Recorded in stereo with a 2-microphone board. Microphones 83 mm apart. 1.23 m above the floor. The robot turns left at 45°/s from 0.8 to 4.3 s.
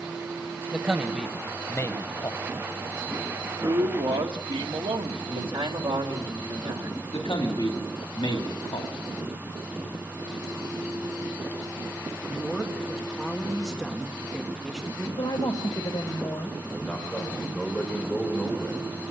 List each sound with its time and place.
0.7 s a man speaking: 160° right, 1.0 m; by 2.4 s 125° left, 1.0 m
3.6 s a man speaking: 65° right, 2 m; by 5.3 s 95° right, 2 m
5.2 s a man speaking: 85° right, 4 m
7.1 s a man speaking: 85° left, 2.5 m
12.3 s a woman speaking: centre (ahead or behind), 2.5 m
15.2 s a woman speaking: 70° left (ahead or behind), 1.7 m
16.7 s a man speaking: 10° left (ahead or behind), 4.5 m